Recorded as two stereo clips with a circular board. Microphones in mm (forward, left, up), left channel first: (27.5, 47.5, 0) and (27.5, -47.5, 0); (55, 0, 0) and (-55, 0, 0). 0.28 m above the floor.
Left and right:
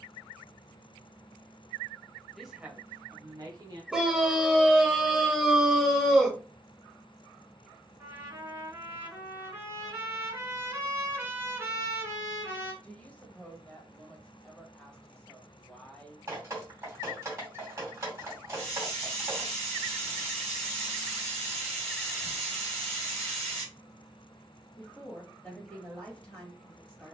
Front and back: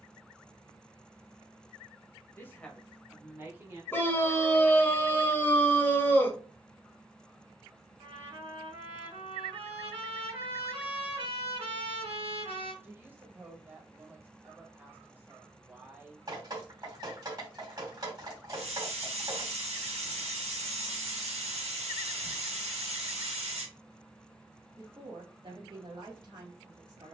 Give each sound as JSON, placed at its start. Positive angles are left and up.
{"t": 2.4, "sound": "a woman speaking", "azimuth_deg": 5, "distance_m": 0.9}
{"t": 3.9, "sound": "a scream", "azimuth_deg": -15, "distance_m": 0.9}
{"t": 8.0, "sound": "a trumpet", "azimuth_deg": -155, "distance_m": 1.5}
{"t": 12.8, "sound": "a woman speaking", "azimuth_deg": 145, "distance_m": 1.0}
{"t": 16.3, "sound": "dripping", "azimuth_deg": -140, "distance_m": 2.5}
{"t": 18.5, "sound": "a hiss", "azimuth_deg": 175, "distance_m": 2.0}
{"t": 24.8, "sound": "a woman speaking", "azimuth_deg": 165, "distance_m": 2.0}